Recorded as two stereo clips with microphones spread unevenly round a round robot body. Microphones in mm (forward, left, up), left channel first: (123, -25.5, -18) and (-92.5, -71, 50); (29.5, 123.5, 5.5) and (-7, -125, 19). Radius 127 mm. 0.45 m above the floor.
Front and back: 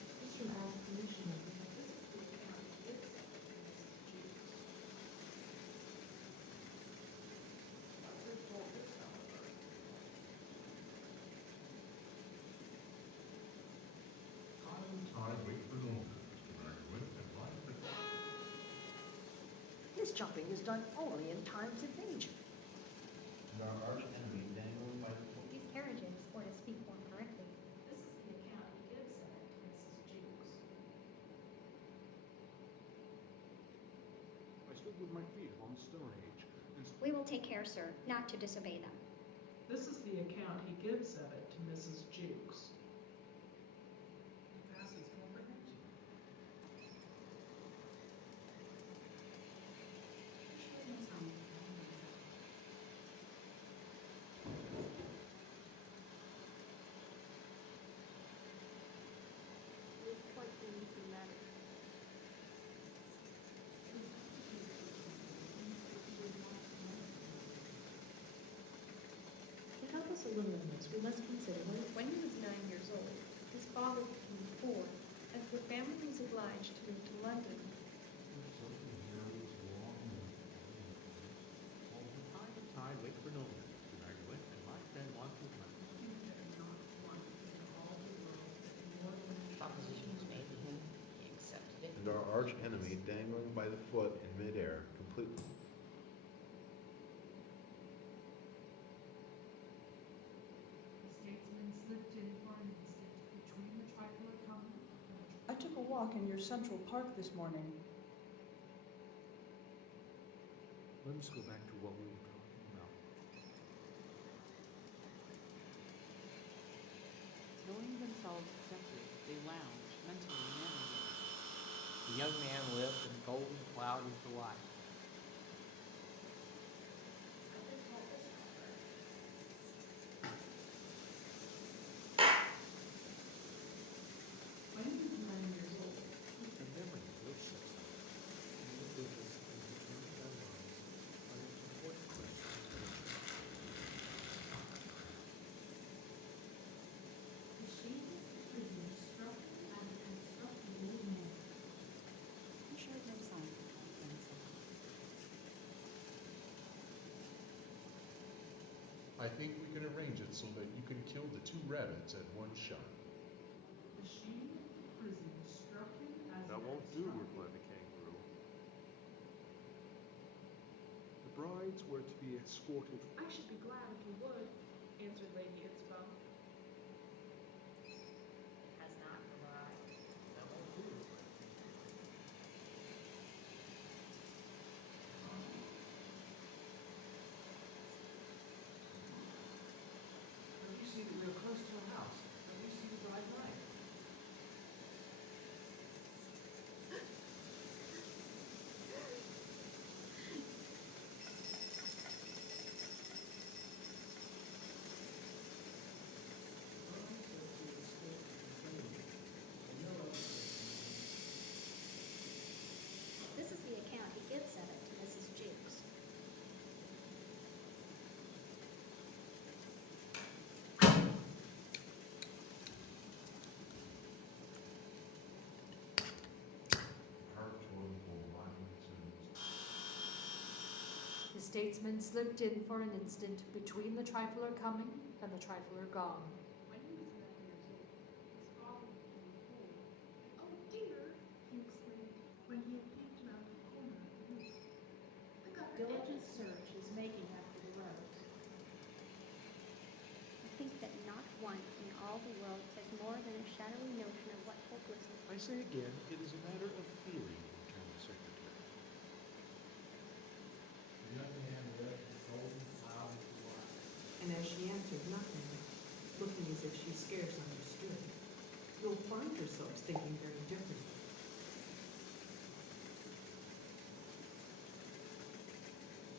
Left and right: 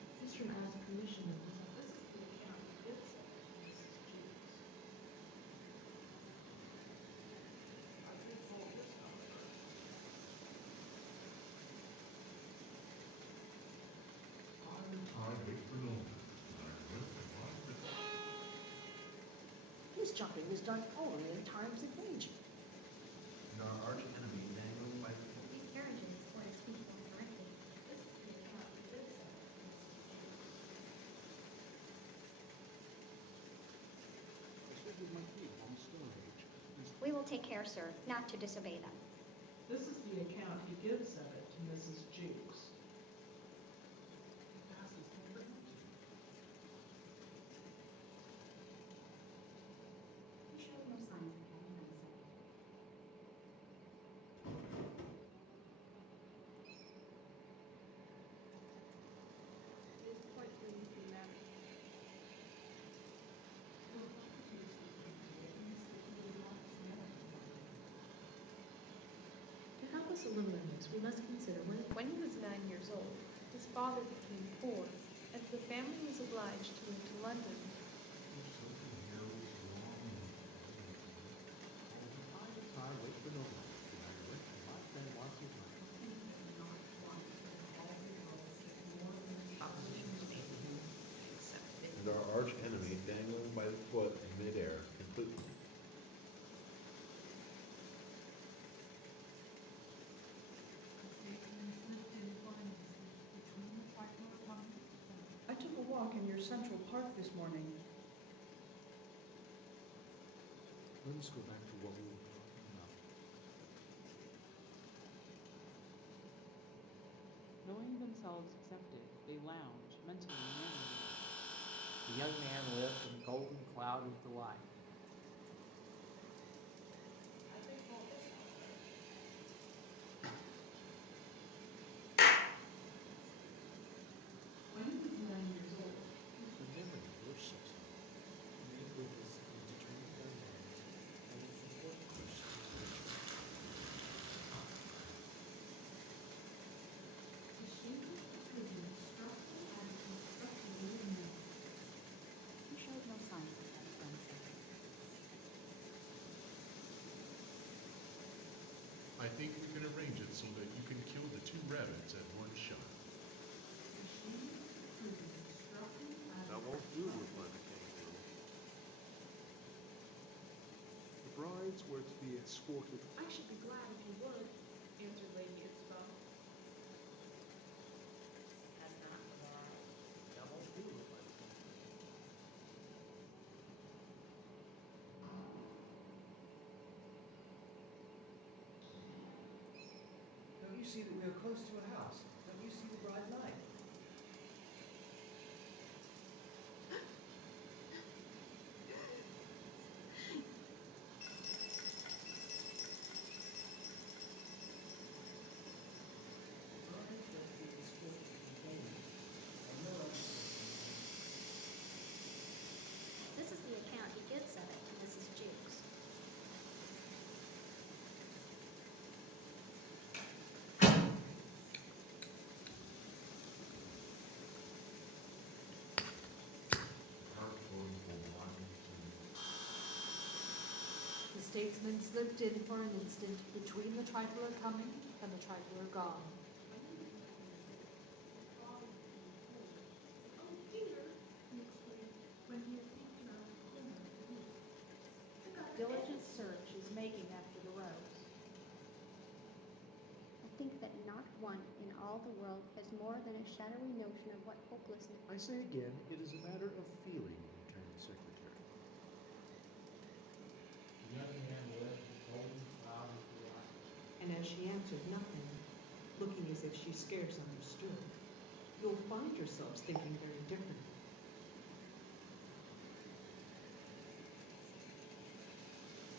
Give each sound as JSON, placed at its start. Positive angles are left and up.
{"t": 0.2, "sound": "a woman speaking", "azimuth_deg": 105, "distance_m": 1.2}
{"t": 1.7, "sound": "a woman speaking", "azimuth_deg": 55, "distance_m": 4.5}
{"t": 8.0, "sound": "a man speaking", "azimuth_deg": 90, "distance_m": 2.5}
{"t": 14.6, "sound": "a man speaking", "azimuth_deg": 20, "distance_m": 5.5}
{"t": 17.8, "sound": "a violin", "azimuth_deg": -30, "distance_m": 0.8}
{"t": 20.0, "sound": "a man speaking", "azimuth_deg": -40, "distance_m": 1.4}
{"t": 23.5, "sound": "a man speaking", "azimuth_deg": -110, "distance_m": 3.0}
{"t": 25.5, "sound": "a woman speaking", "azimuth_deg": -65, "distance_m": 2.0}
{"t": 27.9, "sound": "a woman speaking", "azimuth_deg": -5, "distance_m": 4.0}
{"t": 34.7, "sound": "a man speaking", "azimuth_deg": -65, "distance_m": 0.8}
{"t": 37.0, "sound": "a woman speaking", "azimuth_deg": -5, "distance_m": 1.5}
{"t": 39.7, "sound": "a woman speaking", "azimuth_deg": 10, "distance_m": 5.0}
{"t": 44.5, "sound": "a man speaking", "azimuth_deg": 50, "distance_m": 6.0}
{"t": 50.5, "sound": "a woman speaking", "azimuth_deg": 10, "distance_m": 5.5}
{"t": 54.4, "sound": "crumpling", "azimuth_deg": 120, "distance_m": 2.5}
{"t": 60.0, "sound": "a woman speaking", "azimuth_deg": -70, "distance_m": 0.9}
{"t": 63.9, "sound": "a woman speaking", "azimuth_deg": 15, "distance_m": 7.5}
{"t": 69.8, "sound": "a woman speaking", "azimuth_deg": -115, "distance_m": 1.6}
{"t": 72.0, "sound": "a woman speaking", "azimuth_deg": -10, "distance_m": 1.6}
{"t": 78.3, "sound": "a man speaking", "azimuth_deg": 100, "distance_m": 3.0}
{"t": 82.3, "sound": "a man speaking", "azimuth_deg": 40, "distance_m": 1.1}
{"t": 85.8, "sound": "a woman speaking", "azimuth_deg": 5, "distance_m": 5.5}
{"t": 89.6, "sound": "a man speaking", "azimuth_deg": -95, "distance_m": 1.7}
{"t": 92.0, "sound": "a man speaking", "azimuth_deg": 30, "distance_m": 1.1}
{"t": 95.4, "sound": "a dropped coin", "azimuth_deg": 55, "distance_m": 2.0}
{"t": 101.0, "sound": "a woman speaking", "azimuth_deg": 160, "distance_m": 3.0}
{"t": 105.5, "sound": "a woman speaking", "azimuth_deg": -50, "distance_m": 1.9}
{"t": 111.0, "sound": "a man speaking", "azimuth_deg": 45, "distance_m": 0.9}
{"t": 117.7, "sound": "a woman speaking", "azimuth_deg": 60, "distance_m": 0.7}
{"t": 120.3, "sound": "a bell", "azimuth_deg": 165, "distance_m": 0.9}
{"t": 122.1, "sound": "a man speaking", "azimuth_deg": -25, "distance_m": 0.9}
{"t": 127.5, "sound": "a man speaking", "azimuth_deg": 15, "distance_m": 7.5}
{"t": 130.2, "sound": "a splash", "azimuth_deg": 30, "distance_m": 6.0}
{"t": 132.2, "sound": "a clap", "azimuth_deg": 115, "distance_m": 0.9}
{"t": 134.7, "sound": "a woman speaking", "azimuth_deg": 0, "distance_m": 4.5}
{"t": 136.6, "sound": "a man speaking", "azimuth_deg": -70, "distance_m": 1.0}
{"t": 142.1, "sound": "crumpling", "azimuth_deg": -25, "distance_m": 3.0}
{"t": 147.6, "sound": "a woman speaking", "azimuth_deg": 55, "distance_m": 5.5}
{"t": 152.7, "sound": "a woman speaking", "azimuth_deg": 140, "distance_m": 0.8}
{"t": 159.2, "sound": "a man speaking", "azimuth_deg": -90, "distance_m": 1.5}
{"t": 163.9, "sound": "a woman speaking", "azimuth_deg": 5, "distance_m": 4.5}
{"t": 166.5, "sound": "a man speaking", "azimuth_deg": -20, "distance_m": 0.9}
{"t": 171.2, "sound": "a man speaking", "azimuth_deg": 0, "distance_m": 0.8}
{"t": 173.2, "sound": "a woman speaking", "azimuth_deg": -135, "distance_m": 1.8}
{"t": 178.6, "sound": "a woman speaking", "azimuth_deg": 30, "distance_m": 2.5}
{"t": 180.3, "sound": "a man speaking", "azimuth_deg": 10, "distance_m": 1.6}
{"t": 185.0, "sound": "dripping", "azimuth_deg": 50, "distance_m": 3.5}
{"t": 190.6, "sound": "a man speaking", "azimuth_deg": -155, "distance_m": 1.6}
{"t": 196.9, "sound": "a gasp", "azimuth_deg": 100, "distance_m": 0.6}
{"t": 201.2, "sound": "keys jangling", "azimuth_deg": 90, "distance_m": 1.3}
{"t": 206.7, "sound": "a man speaking", "azimuth_deg": 50, "distance_m": 4.5}
{"t": 210.1, "sound": "a hiss", "azimuth_deg": 20, "distance_m": 4.0}
{"t": 213.4, "sound": "a woman speaking", "azimuth_deg": -115, "distance_m": 1.2}
{"t": 220.1, "sound": "a rattle", "azimuth_deg": 20, "distance_m": 5.0}
{"t": 221.7, "sound": "chewing", "azimuth_deg": 0, "distance_m": 0.9}
{"t": 227.2, "sound": "a man speaking", "azimuth_deg": 25, "distance_m": 7.5}
{"t": 229.3, "sound": "a bell", "azimuth_deg": 70, "distance_m": 3.0}
{"t": 231.3, "sound": "a woman speaking", "azimuth_deg": -30, "distance_m": 1.5}
{"t": 236.7, "sound": "a woman speaking", "azimuth_deg": 25, "distance_m": 6.0}
{"t": 240.4, "sound": "a woman speaking", "azimuth_deg": 5, "distance_m": 6.0}
{"t": 245.8, "sound": "a woman speaking", "azimuth_deg": 155, "distance_m": 1.2}
{"t": 250.4, "sound": "a woman speaking", "azimuth_deg": 65, "distance_m": 0.7}
{"t": 255.3, "sound": "a man speaking", "azimuth_deg": 40, "distance_m": 0.9}
{"t": 261.0, "sound": "a man speaking", "azimuth_deg": 5, "distance_m": 5.5}
{"t": 264.2, "sound": "a woman speaking", "azimuth_deg": 125, "distance_m": 1.5}
{"t": 269.9, "sound": "a pop", "azimuth_deg": -95, "distance_m": 0.6}